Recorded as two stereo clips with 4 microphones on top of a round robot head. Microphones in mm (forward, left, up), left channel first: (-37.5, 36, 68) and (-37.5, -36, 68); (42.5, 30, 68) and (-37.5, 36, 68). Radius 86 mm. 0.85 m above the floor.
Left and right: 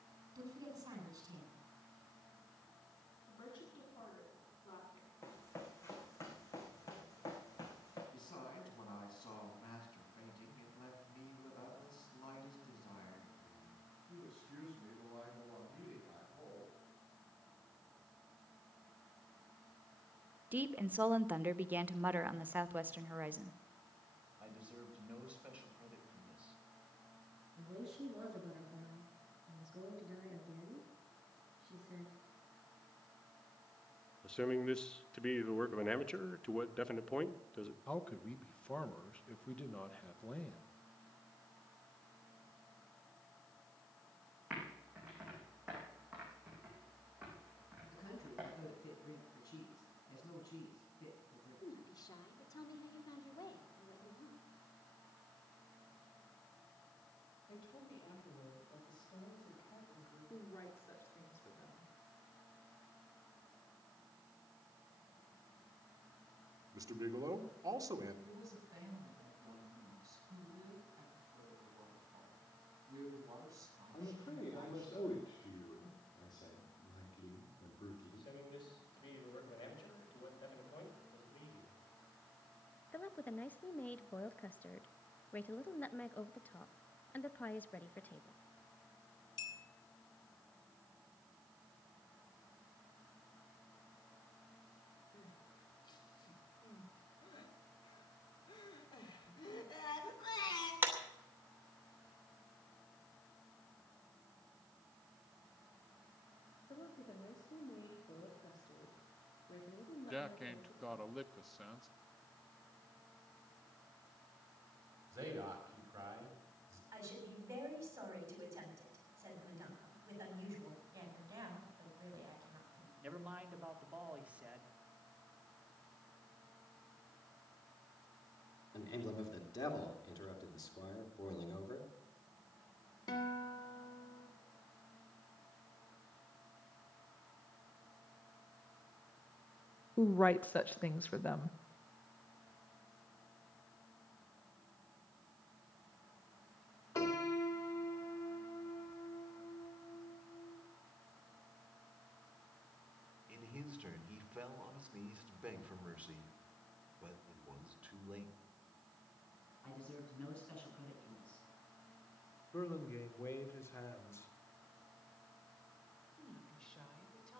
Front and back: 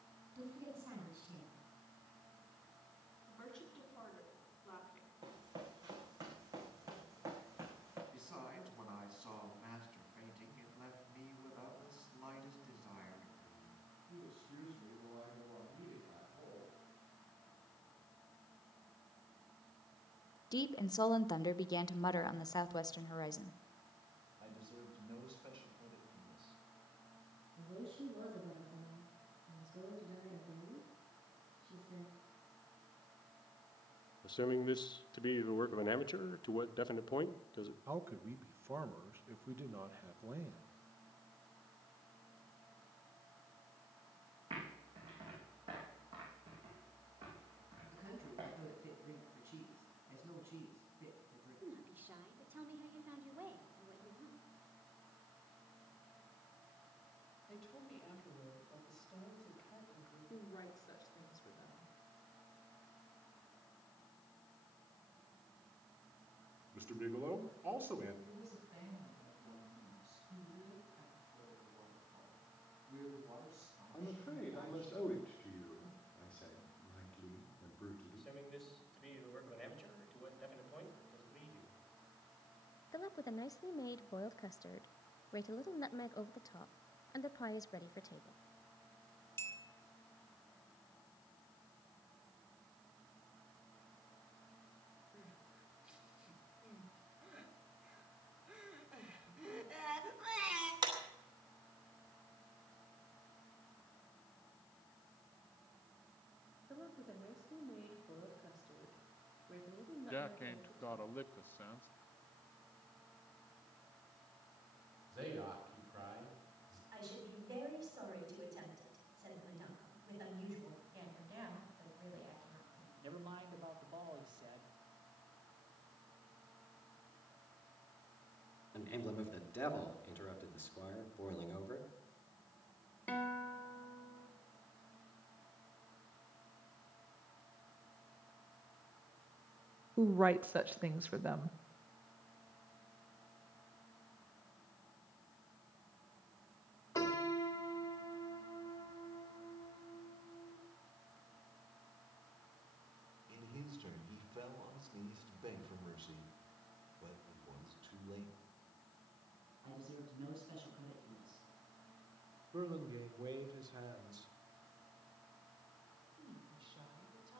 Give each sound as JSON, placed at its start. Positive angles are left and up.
{"t": 0.3, "sound": "a woman speaking", "azimuth_deg": -125, "distance_m": 7.5}
{"t": 3.3, "sound": "a woman speaking", "azimuth_deg": 80, "distance_m": 7.5}
{"t": 5.2, "sound": "running footsteps", "azimuth_deg": 145, "distance_m": 4.0}
{"t": 8.1, "sound": "a man speaking", "azimuth_deg": 95, "distance_m": 6.0}
{"t": 14.1, "sound": "a man speaking", "azimuth_deg": -170, "distance_m": 6.5}
{"t": 20.5, "sound": "a woman speaking", "azimuth_deg": -30, "distance_m": 0.7}
{"t": 24.4, "sound": "a man speaking", "azimuth_deg": -160, "distance_m": 5.0}
{"t": 27.6, "sound": "a woman speaking", "azimuth_deg": -165, "distance_m": 10.0}
{"t": 34.2, "sound": "a man speaking", "azimuth_deg": 10, "distance_m": 0.8}
{"t": 37.9, "sound": "a man speaking", "azimuth_deg": 150, "distance_m": 1.0}
{"t": 44.5, "sound": "typing on a keyboard", "azimuth_deg": -165, "distance_m": 8.0}
{"t": 47.9, "sound": "a man speaking", "azimuth_deg": 120, "distance_m": 9.0}
{"t": 51.6, "sound": "a woman speaking", "azimuth_deg": 110, "distance_m": 2.5}
{"t": 57.5, "sound": "a woman speaking", "azimuth_deg": 80, "distance_m": 6.0}
{"t": 60.3, "sound": "a woman speaking", "azimuth_deg": 40, "distance_m": 2.5}
{"t": 66.7, "sound": "a man speaking", "azimuth_deg": -120, "distance_m": 1.7}
{"t": 68.2, "sound": "a woman speaking", "azimuth_deg": -130, "distance_m": 8.5}
{"t": 73.9, "sound": "a man speaking", "azimuth_deg": 70, "distance_m": 2.5}
{"t": 78.1, "sound": "a man speaking", "azimuth_deg": 80, "distance_m": 5.0}
{"t": 82.9, "sound": "a woman speaking", "azimuth_deg": 30, "distance_m": 0.5}
{"t": 89.4, "sound": "a clink", "azimuth_deg": 55, "distance_m": 1.7}
{"t": 95.1, "sound": "crying", "azimuth_deg": 100, "distance_m": 2.5}
{"t": 100.8, "sound": "a clap", "azimuth_deg": -150, "distance_m": 3.0}
{"t": 106.7, "sound": "a woman speaking", "azimuth_deg": 90, "distance_m": 2.5}
{"t": 110.1, "sound": "a man speaking", "azimuth_deg": 0, "distance_m": 0.7}
{"t": 115.1, "sound": "a man speaking", "azimuth_deg": -140, "distance_m": 5.5}
{"t": 116.9, "sound": "a woman speaking", "azimuth_deg": -140, "distance_m": 7.0}
{"t": 120.9, "sound": "a woman speaking", "azimuth_deg": -135, "distance_m": 6.5}
{"t": 123.0, "sound": "a man speaking", "azimuth_deg": -160, "distance_m": 1.8}
{"t": 128.7, "sound": "a man speaking", "azimuth_deg": 55, "distance_m": 2.5}
{"t": 133.1, "sound": "a guitar", "azimuth_deg": 65, "distance_m": 1.7}
{"t": 140.0, "sound": "a woman speaking", "azimuth_deg": 130, "distance_m": 0.7}
{"t": 146.9, "sound": "a piano", "azimuth_deg": 45, "distance_m": 1.7}
{"t": 153.3, "sound": "a man speaking", "azimuth_deg": -160, "distance_m": 2.5}
{"t": 159.6, "sound": "a man speaking", "azimuth_deg": 160, "distance_m": 8.0}
{"t": 162.5, "sound": "a man speaking", "azimuth_deg": 145, "distance_m": 2.0}
{"t": 166.2, "sound": "a woman speaking", "azimuth_deg": 170, "distance_m": 3.5}